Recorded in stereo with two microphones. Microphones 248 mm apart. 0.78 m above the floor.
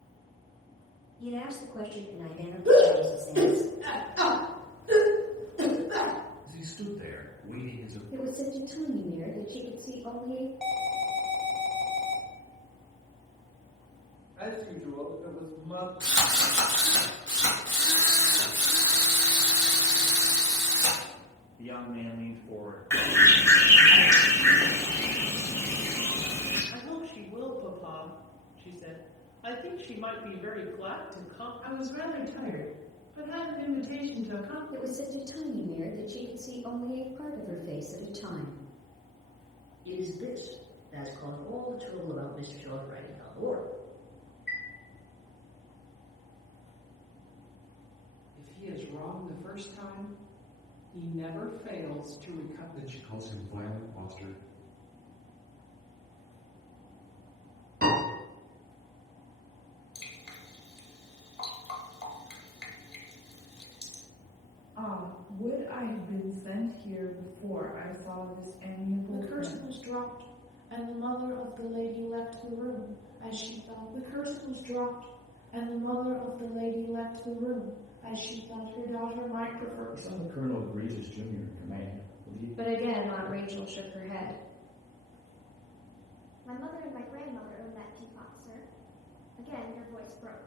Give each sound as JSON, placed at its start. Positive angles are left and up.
{"t": 1.2, "sound": "a woman speaking", "side_deg": 5, "distance_m": 1.6}
{"t": 2.6, "sound": "a shout", "side_deg": -50, "distance_m": 1.2}
{"t": 6.5, "sound": "a man speaking", "side_deg": -35, "distance_m": 0.7}
{"t": 8.1, "sound": "a woman speaking", "side_deg": -5, "distance_m": 0.6}
{"t": 10.6, "sound": "an alarm", "side_deg": 0, "distance_m": 0.6}
{"t": 14.4, "sound": "a man speaking", "side_deg": -5, "distance_m": 1.4}
{"t": 16.0, "sound": "a drill", "side_deg": -50, "distance_m": 1.0}
{"t": 21.6, "sound": "a woman speaking", "side_deg": 35, "distance_m": 1.1}
{"t": 22.9, "sound": "a bird", "side_deg": 10, "distance_m": 0.5}
{"t": 26.7, "sound": "a woman speaking", "side_deg": 30, "distance_m": 0.5}
{"t": 31.6, "sound": "a woman speaking", "side_deg": -65, "distance_m": 1.7}
{"t": 34.7, "sound": "a woman speaking", "side_deg": -15, "distance_m": 0.7}
{"t": 39.9, "sound": "a man speaking", "side_deg": -50, "distance_m": 0.8}
{"t": 44.5, "sound": "a chime", "side_deg": 45, "distance_m": 0.7}
{"t": 48.4, "sound": "a woman speaking", "side_deg": 25, "distance_m": 0.9}
{"t": 52.7, "sound": "a man speaking", "side_deg": 15, "distance_m": 1.9}
{"t": 57.8, "sound": "a piano", "side_deg": -40, "distance_m": 1.4}
{"t": 60.0, "sound": "dripping", "side_deg": 45, "distance_m": 0.7}
{"t": 64.8, "sound": "a woman speaking", "side_deg": -35, "distance_m": 1.5}
{"t": 69.1, "sound": "a woman speaking", "side_deg": -55, "distance_m": 0.8}
{"t": 73.9, "sound": "a woman speaking", "side_deg": -30, "distance_m": 1.2}
{"t": 79.9, "sound": "a man speaking", "side_deg": -30, "distance_m": 0.5}
{"t": 82.6, "sound": "a woman speaking", "side_deg": -40, "distance_m": 1.2}
{"t": 86.5, "sound": "a woman speaking", "side_deg": 5, "distance_m": 0.6}